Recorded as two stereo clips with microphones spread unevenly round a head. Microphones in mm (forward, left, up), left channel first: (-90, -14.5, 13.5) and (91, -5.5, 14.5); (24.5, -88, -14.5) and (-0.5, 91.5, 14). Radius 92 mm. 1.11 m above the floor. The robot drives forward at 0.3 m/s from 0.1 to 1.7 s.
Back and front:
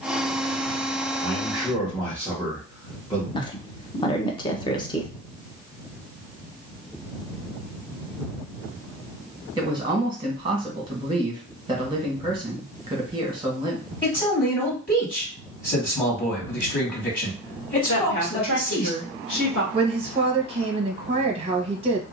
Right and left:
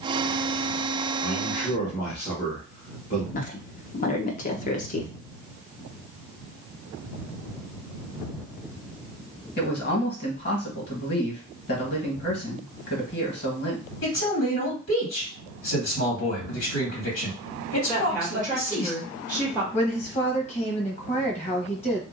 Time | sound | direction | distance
1.2 | a man speaking | 85° right | 1.2 m
3.3 | a woman speaking | 115° right | 0.7 m
9.6 | a man speaking | 60° right | 1.5 m
14.0 | a man speaking | 105° right | 2 m
17.9 | a woman speaking | 175° right | 1.1 m
19.7 | a woman speaking | 50° right | 0.9 m